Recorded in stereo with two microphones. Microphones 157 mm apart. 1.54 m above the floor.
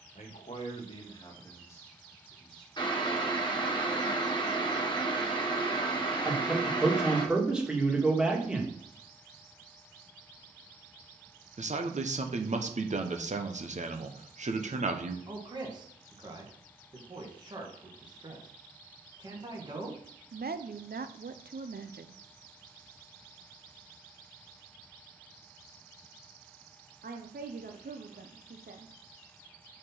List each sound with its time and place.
0.1 s a man speaking: 50° left (ahead or behind), 1.5 m; by 2.7 s 5° left (ahead or behind), 2.5 m
2.8 s boiling: 30° left (ahead or behind), 1.3 m
6.2 s a man speaking: 5° right (ahead or behind), 1.8 m
11.6 s a man speaking: 50° right (ahead or behind), 0.9 m
15.3 s a man speaking: 30° right (ahead or behind), 1.8 m
20.3 s a woman speaking: 80° right, 0.6 m
27.0 s a woman speaking: 70° right (ahead or behind), 0.8 m